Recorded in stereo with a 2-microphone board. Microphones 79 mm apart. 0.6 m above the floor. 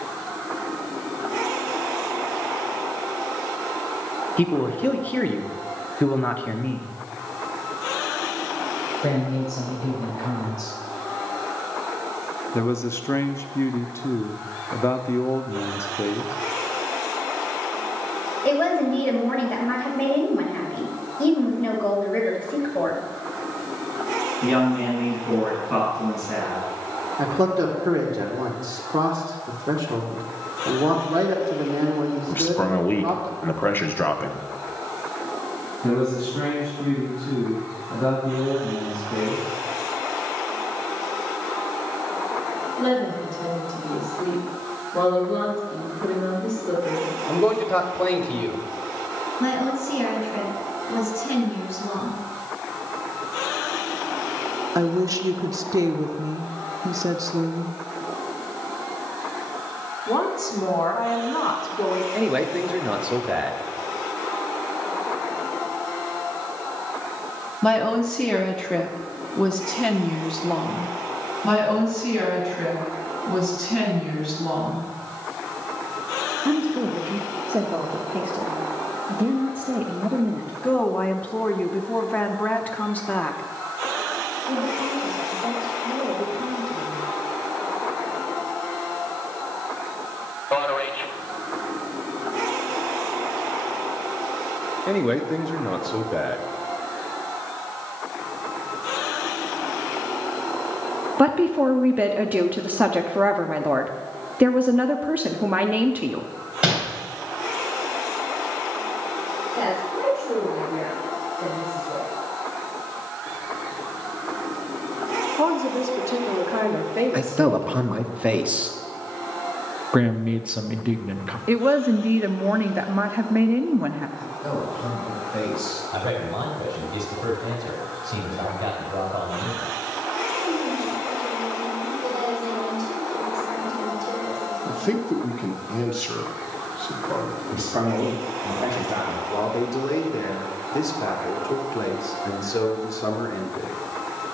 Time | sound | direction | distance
4.4 | a man speaking | 25° left (ahead or behind) | 0.9 m
9.0 | a man speaking | 35° left (ahead or behind) | 2.5 m
12.5 | a man speaking | 40° left (ahead or behind) | 0.7 m
18.4 | a woman speaking | 20° left (ahead or behind) | 2.5 m
24.4 | a woman speaking | centre (ahead or behind) | 5 m
27.2 | a man speaking | 60° right (ahead or behind) | 1.2 m
32.3 | a man speaking | 30° left (ahead or behind) | 0.8 m
35.8 | a man speaking | 10° left (ahead or behind) | 4 m
42.8 | a woman speaking | 10° left (ahead or behind) | 5 m
47.3 | a man speaking | 30° left (ahead or behind) | 1.7 m
49.4 | a woman speaking | 30° left (ahead or behind) | 4.5 m
54.8 | a woman speaking | 50° right (ahead or behind) | 0.8 m
60.1 | a woman speaking | 55° left (ahead or behind) | 1.8 m
62.1 | a man speaking | 15° right (ahead or behind) | 1.0 m
67.6 | a woman speaking | 15° left (ahead or behind) | 0.8 m
71.4 | a woman speaking | centre (ahead or behind) | 5 m
76.5 | a woman speaking | 30° right (ahead or behind) | 1.0 m
80.6 | a woman speaking | 20° left (ahead or behind) | 0.9 m
84.5 | a woman speaking | 65° right (ahead or behind) | 2.5 m
90.5 | a man speaking | 20° left (ahead or behind) | 0.9 m
94.9 | a man speaking | 5° left (ahead or behind) | 0.7 m
101.2 | a woman speaking | 20° right (ahead or behind) | 0.6 m
106.6 | crumpling | 15° right (ahead or behind) | 3 m
109.5 | a woman speaking | 10° right (ahead or behind) | 3.5 m
115.4 | a woman speaking | 40° right (ahead or behind) | 1.5 m
117.1 | a man speaking | 15° right (ahead or behind) | 0.8 m
119.9 | a man speaking | 15° right (ahead or behind) | 0.7 m
121.5 | a woman speaking | 30° right (ahead or behind) | 0.6 m
124.2 | a man speaking | 10° left (ahead or behind) | 3.5 m
125.9 | a man speaking | 65° right (ahead or behind) | 3 m
130.4 | a woman speaking | 60° right (ahead or behind) | 2.5 m
134.7 | a man speaking | 15° left (ahead or behind) | 0.8 m
137.5 | a man speaking | 50° right (ahead or behind) | 1.2 m
139.3 | a man speaking | 50° left (ahead or behind) | 1.5 m